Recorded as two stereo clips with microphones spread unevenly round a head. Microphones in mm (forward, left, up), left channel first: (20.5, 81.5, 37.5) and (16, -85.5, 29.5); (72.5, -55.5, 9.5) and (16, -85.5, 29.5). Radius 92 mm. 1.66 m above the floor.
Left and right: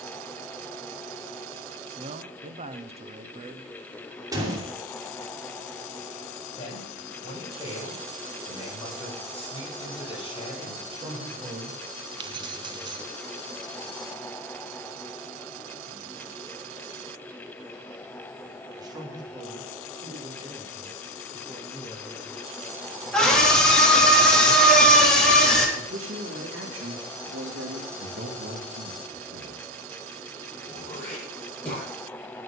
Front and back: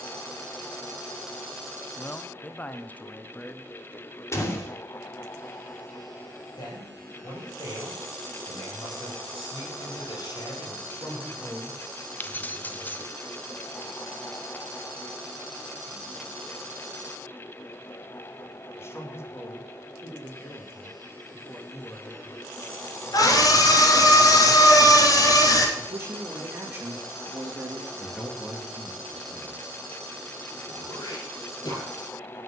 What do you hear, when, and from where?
2.0 s a man speaking: 35° right, 1.0 m
4.3 s a door slam: 20° right, 2.5 m
6.6 s a man speaking: 30° left, 6.5 m
10.8 s a man speaking: 30° right, 3 m
12.2 s keys jangling: 45° right, 0.7 m
18.8 s a man speaking: 25° right, 2.5 m
23.1 s a scream: 5° left, 3.5 m
25.8 s a man speaking: 100° right, 3 m
28.0 s a man speaking: 65° right, 2 m
30.7 s throat clearing: 10° left, 6.5 m